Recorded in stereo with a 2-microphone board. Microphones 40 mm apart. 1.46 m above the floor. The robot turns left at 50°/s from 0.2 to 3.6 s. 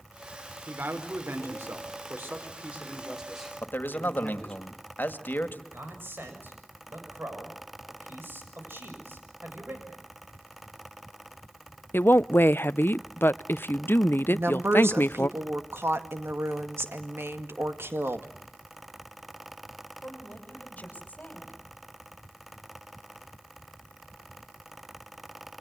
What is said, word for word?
Think I would revenge himself for such a piece of injustice. But there is another Lincoln, as dear to... God sent the crow a piece of cheese. Have you written it? It won't weigh heavy, but if you do need it, Numbers you'll thank me for it. Numbers of people were caught in the ruins and maimed or killed. From what you just said.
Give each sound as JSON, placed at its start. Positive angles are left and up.
{"t": 0.7, "sound": "a man speaking", "azimuth_deg": -45, "distance_m": 5.0}
{"t": 3.6, "sound": "a man speaking", "side_deg": 50, "distance_m": 1.9}
{"t": 5.7, "sound": "a man speaking", "side_deg": -60, "distance_m": 7.0}
{"t": 11.9, "sound": "a woman speaking", "side_deg": 65, "distance_m": 0.6}
{"t": 14.3, "sound": "a woman speaking", "side_deg": -80, "distance_m": 2.0}
{"t": 20.0, "sound": "a woman speaking", "side_deg": 40, "distance_m": 5.5}